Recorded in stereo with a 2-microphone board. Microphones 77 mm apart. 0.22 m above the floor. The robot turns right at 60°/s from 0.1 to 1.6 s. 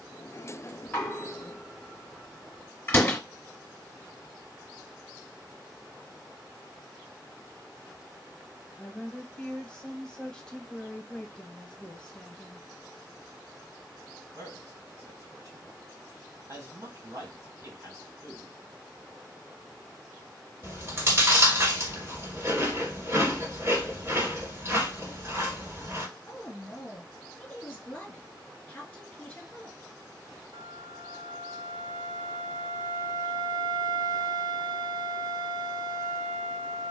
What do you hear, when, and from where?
0.8 s knocking: 20° left (ahead or behind), 1.3 m; by 2.7 s 5° left (ahead or behind), 1.3 m
2.9 s a door slam: 25° left (ahead or behind), 1.3 m
8.8 s a woman speaking: 10° left (ahead or behind), 1.0 m
14.3 s a man speaking: 35° right (ahead or behind), 2.0 m
20.6 s chewing: 35° right (ahead or behind), 1.8 m
26.3 s a woman speaking: 20° left (ahead or behind), 2 m
30.5 s a flute: 80° right, 0.6 m